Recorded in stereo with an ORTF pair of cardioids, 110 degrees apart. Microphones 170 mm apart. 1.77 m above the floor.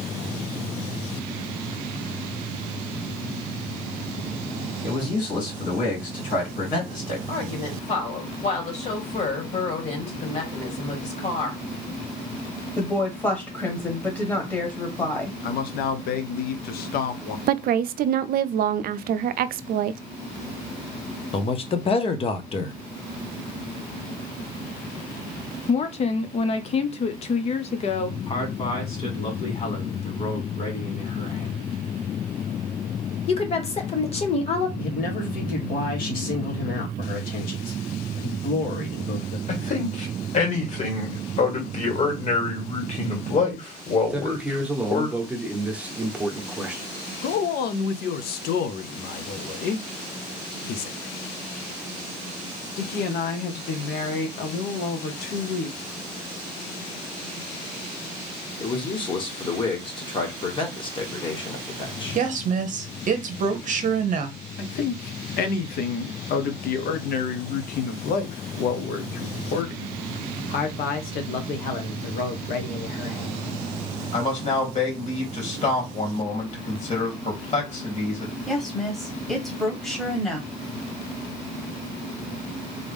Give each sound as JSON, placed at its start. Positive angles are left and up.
{"t": 4.8, "sound": "a man speaking", "azimuth_deg": 50, "distance_m": 3.0}
{"t": 7.3, "sound": "a woman speaking", "azimuth_deg": 40, "distance_m": 3.0}
{"t": 12.8, "sound": "a woman speaking", "azimuth_deg": 20, "distance_m": 2.0}
{"t": 15.4, "sound": "a man speaking", "azimuth_deg": 70, "distance_m": 1.0}
{"t": 17.5, "sound": "a woman speaking", "azimuth_deg": -60, "distance_m": 0.5}
{"t": 21.3, "sound": "a man speaking", "azimuth_deg": 35, "distance_m": 1.0}
{"t": 25.7, "sound": "a woman speaking", "azimuth_deg": 40, "distance_m": 0.7}
{"t": 28.3, "sound": "a man speaking", "azimuth_deg": 40, "distance_m": 3.0}
{"t": 33.3, "sound": "a woman speaking", "azimuth_deg": 40, "distance_m": 1.5}
{"t": 34.8, "sound": "a man speaking", "azimuth_deg": 55, "distance_m": 2.5}
{"t": 39.5, "sound": "a man speaking", "azimuth_deg": 45, "distance_m": 3.0}
{"t": 44.1, "sound": "a man speaking", "azimuth_deg": -5, "distance_m": 1.4}
{"t": 47.2, "sound": "a man speaking", "azimuth_deg": 65, "distance_m": 0.8}
{"t": 52.8, "sound": "a woman speaking", "azimuth_deg": 70, "distance_m": 1.6}
{"t": 58.6, "sound": "a man speaking", "azimuth_deg": 30, "distance_m": 2.0}
{"t": 62.1, "sound": "a woman speaking", "azimuth_deg": -50, "distance_m": 0.9}
{"t": 64.6, "sound": "a man speaking", "azimuth_deg": 65, "distance_m": 1.0}
{"t": 70.5, "sound": "a man speaking", "azimuth_deg": 60, "distance_m": 1.4}
{"t": 74.1, "sound": "a man speaking", "azimuth_deg": 45, "distance_m": 3.0}
{"t": 78.5, "sound": "a woman speaking", "azimuth_deg": 10, "distance_m": 1.8}